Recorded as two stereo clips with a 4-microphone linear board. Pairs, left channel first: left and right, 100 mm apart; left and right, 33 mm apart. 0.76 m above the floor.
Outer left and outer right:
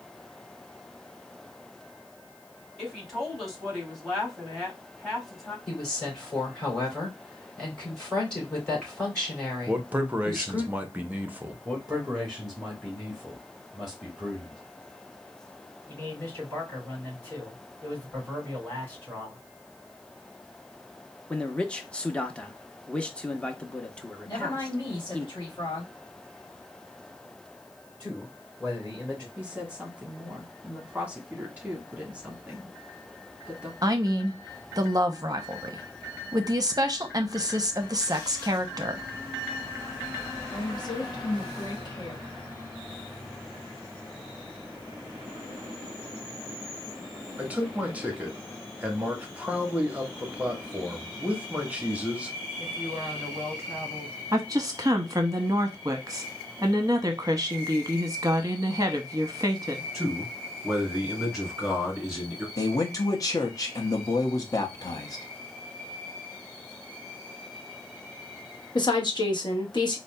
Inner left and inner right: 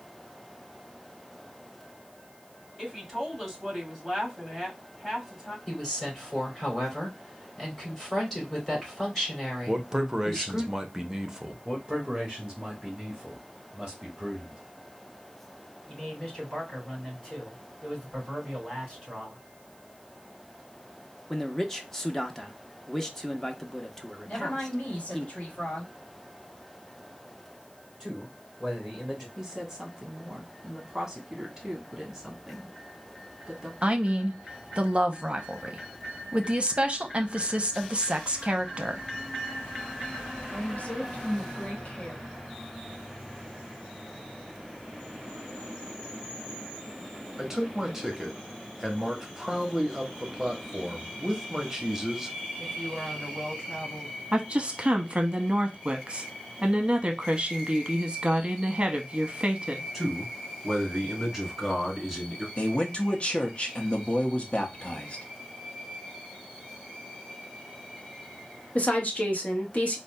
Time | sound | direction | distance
2.8 | a woman speaking | centre (ahead or behind) | 2.5 m
5.7 | a woman speaking | 10° left (ahead or behind) | 2.5 m
9.7 | a man speaking | 15° right (ahead or behind) | 0.7 m
11.7 | a man speaking | centre (ahead or behind) | 1.3 m
15.9 | a man speaking | 15° left (ahead or behind) | 3 m
21.3 | a man speaking | 10° left (ahead or behind) | 0.6 m
24.3 | a woman speaking | 35° left (ahead or behind) | 1.6 m
28.0 | a man speaking | 10° left (ahead or behind) | 2.5 m
29.4 | a woman speaking | 15° right (ahead or behind) | 1.5 m
33.8 | a woman speaking | 40° right (ahead or behind) | 0.7 m
40.5 | a woman speaking | 45° left (ahead or behind) | 1.4 m
47.4 | a man speaking | 15° right (ahead or behind) | 1.0 m
52.6 | a woman speaking | 10° right (ahead or behind) | 1.8 m
54.3 | a woman speaking | 35° right (ahead or behind) | 0.8 m
59.9 | a man speaking | 5° right (ahead or behind) | 3 m
62.6 | a man speaking | 35° left (ahead or behind) | 0.8 m
68.8 | a woman speaking | 45° left (ahead or behind) | 1.0 m